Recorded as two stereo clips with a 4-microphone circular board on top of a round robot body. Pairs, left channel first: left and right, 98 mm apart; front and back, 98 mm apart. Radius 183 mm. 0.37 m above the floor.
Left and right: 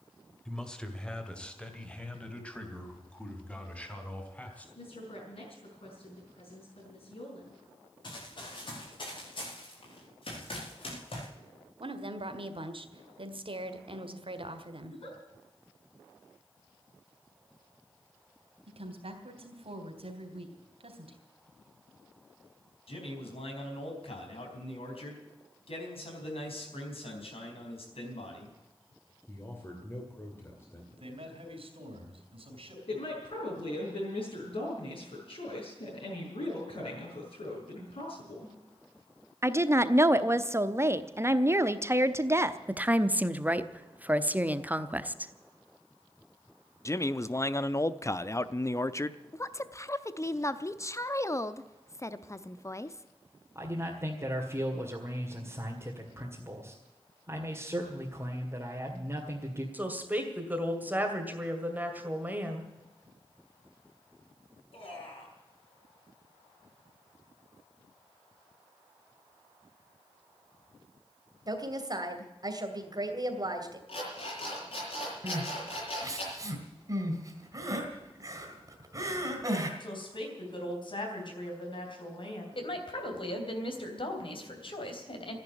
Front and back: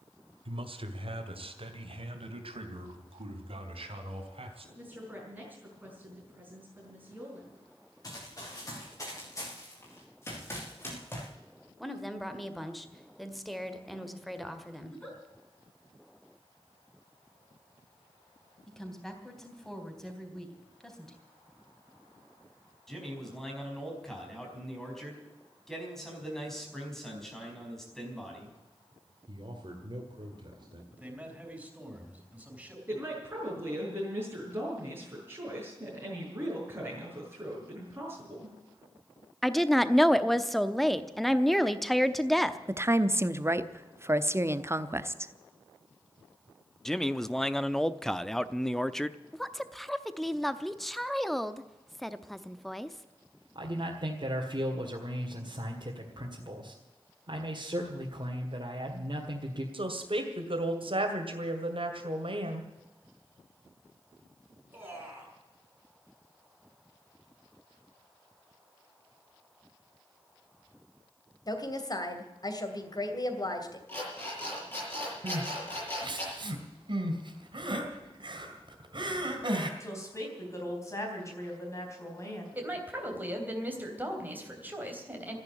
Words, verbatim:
He must have had a steady hand and a trigger. Could have got a shot off past it. Mister Brett next requested the presence of Miss Yoland. One of them brought me a bunch, then stared and was afraid to offer them. He comes backwards and forwards every week, doesn't he? Jimmy was lying on an old cot out in the orchard, getting some of the nice spring sunshine on his thin body. He offered no protest. They met heavy storms and some ship. It might probably have been Mister Daubney's for choice had any real cutting of the throat been possible. I did not know it was so late, and I'm nearly tired to death. The time seemed ripe for Assyrian conquest. Jimmy was lying on an old cot out in the orchard. What a perfectly lovely child, said a pleasant voice. I do not think that our field was arranged on scientific principles. I may certainly claim that I had nothing to do. So spake the good old savagery of the natural man. Joking aside, I shall be greatly obliged. So spake the good old savagery of the natural man. It might probably have been Mister Daubney's for choice had any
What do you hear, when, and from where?
0.5 s a man speaking: 175° left, 1.9 m; by 4.7 s 165° left, 4 m
4.8 s a woman speaking: 105° left, 5 m
8.0 s running footsteps: 50° left, 9.5 m; by 11.3 s 65° left, 9.5 m
11.8 s a woman speaking: 90° right, 1.8 m
14.8 s a giggle: 80° left, 6.5 m
18.7 s a woman speaking: 85° right, 3.5 m
22.9 s a man speaking: 85° left, 5 m
29.3 s a man speaking: 150° left, 2.5 m
30.9 s a man speaking: 105° right, 4.5 m
32.9 s a woman speaking: 115° left, 5.5 m
39.4 s a woman speaking: 85° right, 1.1 m
42.7 s a woman speaking: 150° right, 1.1 m
46.9 s a man speaking: 80° left, 0.8 m
49.3 s a woman speaking: 85° left, 0.9 m
53.5 s a man speaking: 150° right, 2.5 m
59.7 s a woman speaking: 160° right, 2 m
64.7 s a man speaking: 110° left, 6 m
71.5 s a woman speaking: 45° right, 2.5 m
73.9 s an alarm clock: 70° left, 8 m
75.2 s crying: 145° right, 3 m
79.8 s a woman speaking: 60° left, 4 m
82.5 s a woman speaking: 110° left, 3.5 m